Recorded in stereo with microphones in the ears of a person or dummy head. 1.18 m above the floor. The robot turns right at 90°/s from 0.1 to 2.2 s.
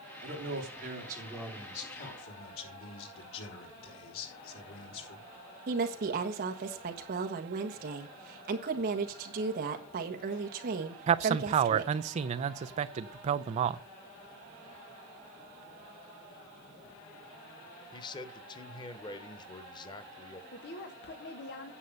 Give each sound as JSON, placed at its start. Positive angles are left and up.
{"t": 0.2, "sound": "a man speaking", "azimuth_deg": -105, "distance_m": 3.5}
{"t": 5.7, "sound": "a woman speaking", "side_deg": -50, "distance_m": 1.5}
{"t": 11.1, "sound": "a man speaking", "side_deg": -40, "distance_m": 0.6}
{"t": 17.9, "sound": "a man speaking", "side_deg": 20, "distance_m": 1.2}
{"t": 20.5, "sound": "a woman speaking", "side_deg": 50, "distance_m": 1.3}